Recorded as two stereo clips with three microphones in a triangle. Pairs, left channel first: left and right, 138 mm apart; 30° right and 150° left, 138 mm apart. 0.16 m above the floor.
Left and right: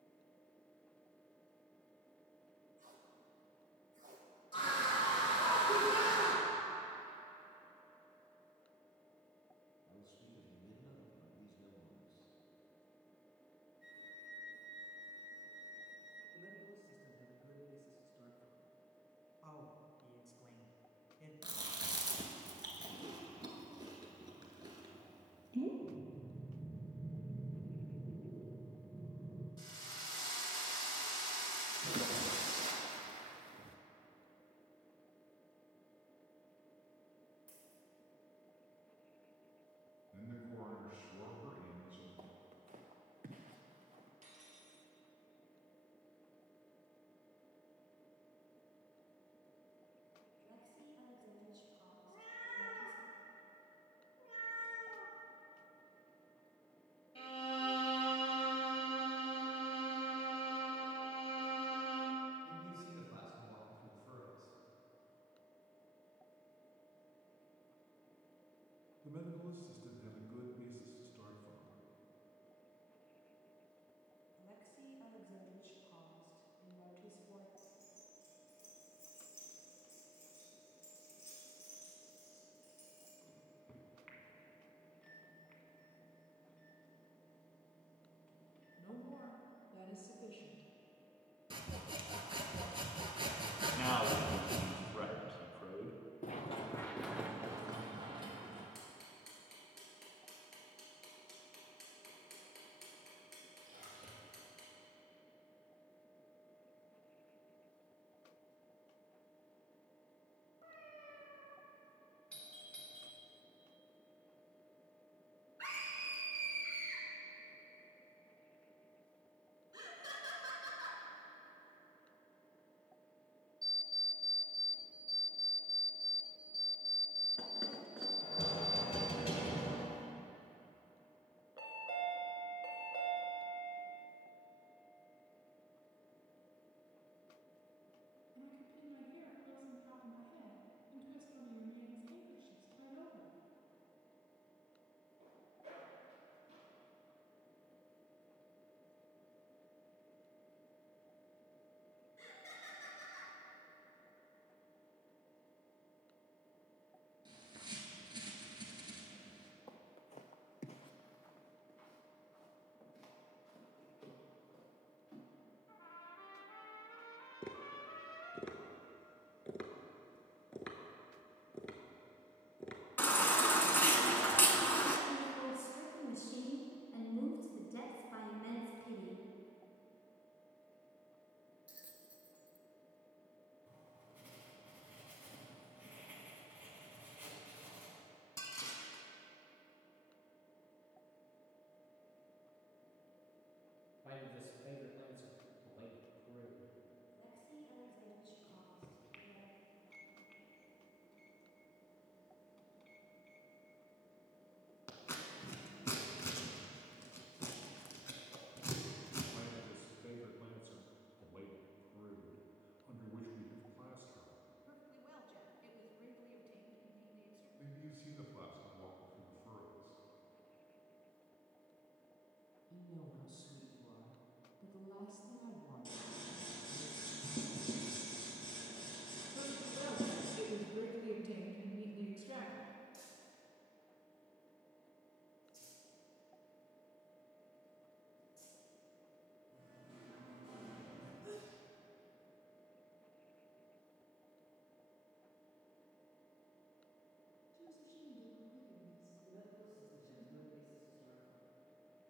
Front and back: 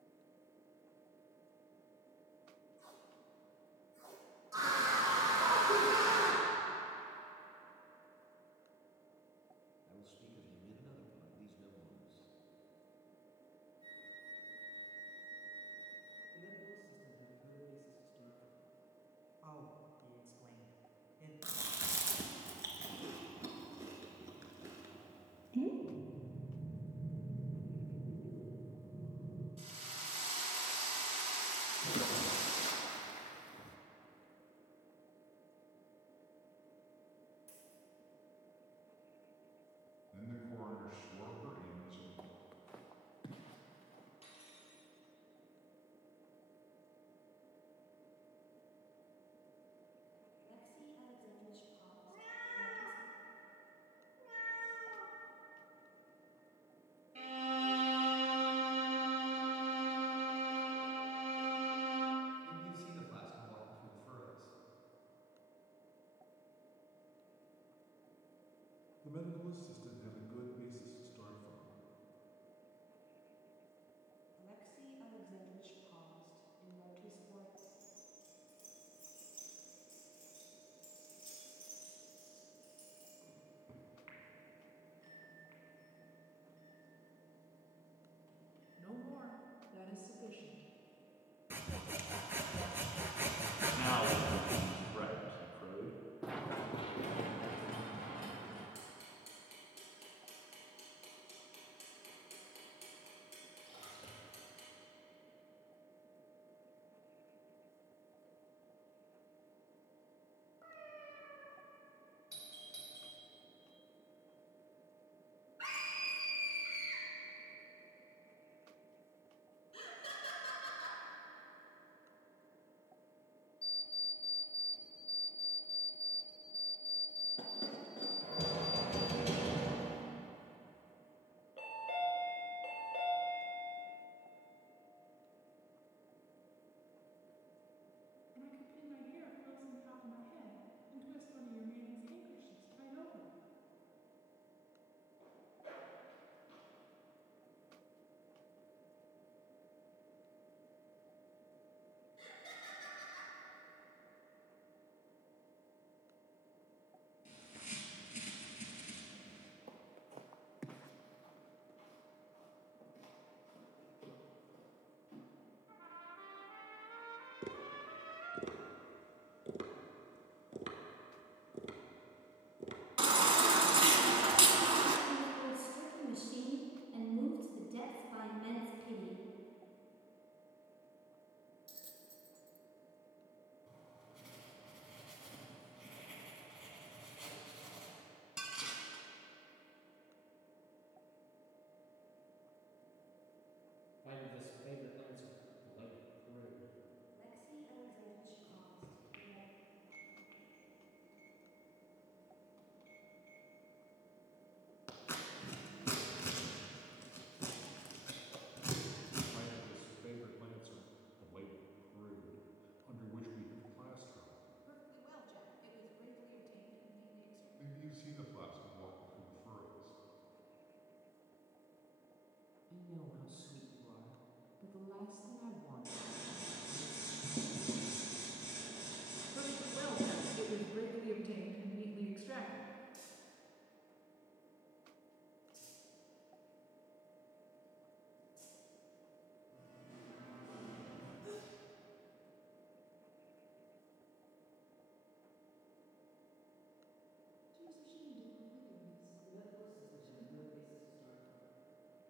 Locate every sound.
2.8 s tape being pulled: 100° right, 1.3 m
4.5 s a scream: 100° left, 1.5 m
9.9 s a man speaking: 65° left, 1.2 m
13.8 s a flute: 170° right, 1.1 m
16.3 s a man speaking: 25° right, 1.6 m
19.4 s a man speaking: 170° left, 1.0 m
21.4 s chewing: 145° right, 0.9 m
25.8 s breathing: 25° right, 1.4 m
29.6 s a drill: 135° left, 1.7 m
31.7 s a splash: 60° right, 0.6 m
37.5 s a dropped coin: 10° left, 2.5 m
40.1 s a man speaking: 135° right, 1.6 m
42.2 s footsteps: 135° right, 1.3 m; by 44.1 s 45° right, 1.3 m
44.2 s cutlery clinking: 65° right, 1.8 m
50.4 s a woman speaking: 45° right, 1.7 m
52.1 s a cat meowing: 125° left, 1.0 m
57.1 s a violin: 130° left, 0.8 m
62.5 s a man speaking: 120° right, 1.9 m
69.0 s a man speaking: 50° right, 1.2 m
74.4 s a woman speaking: 40° left, 1.7 m
77.6 s keys jangling: 20° left, 2.5 m
83.2 s a microwave: 160° left, 1.1 m
88.8 s a woman speaking: 80° left, 1.3 m
91.5 s sawing: 135° right, 0.7 m
93.7 s a man speaking: 10° left, 1.0 m
96.2 s running footsteps: 65° left, 0.8 m; by 98.7 s 40° right, 2.5 m
98.8 s ticking: 5° left, 2 m
103.6 s a splash: 75° right, 1.9 m
110.6 s a cat meowing: 50° left, 1.9 m
112.3 s a doorbell: 160° left, 1.8 m
115.6 s a scream: 115° left, 1.5 m
119.7 s laughter: 45° right, 1.5 m
123.6 s an alarm clock: 5° left, 0.9 m
128.2 s knocking: 130° left, 2 m
131.6 s a chime: 40° right, 1.0 m
138.3 s a woman speaking: 130° right, 2 m
145.2 s a zipper: 60° right, 2.5 m
152.2 s laughter: 20° left, 2.5 m
157.2 s a bird: 35° right, 1.1 m
159.7 s footsteps: 145° left, 1.0 m; by 165.2 s straight ahead, 5.5 m
165.7 s a trumpet: 125° left, 0.6 m
167.4 s tapping: 170° left, 0.7 m
173.0 s a baby crying: 155° left, 0.6 m
175.1 s a woman speaking: 150° left, 1.8 m
181.7 s a bell: 170° right, 0.6 m
183.7 s writing: 135° right, 1.7 m
188.4 s dishes clattering: 75° left, 0.7 m
194.0 s a man speaking: 20° right, 2.5 m
197.1 s a woman speaking: 40° left, 2.5 m
198.4 s a microwave: 175° left, 0.9 m
204.9 s scissors: 30° left, 0.8 m
209.3 s a man speaking: 145° right, 1.3 m
214.7 s a woman speaking: 20° right, 1.1 m
217.6 s a man speaking: 140° right, 1.5 m
222.7 s a woman speaking: 80° left, 1.3 m
225.8 s scissors: 40° left, 1.4 m
229.3 s a woman speaking: 105° right, 1.6 m
232.9 s crumpling: 30° left, 2.5 m
239.5 s singing: 40° right, 3 m
241.2 s a sneeze: 150° right, 1.7 m
247.5 s a woman speaking: 140° left, 1.6 m
249.2 s a man speaking: 30° right, 3 m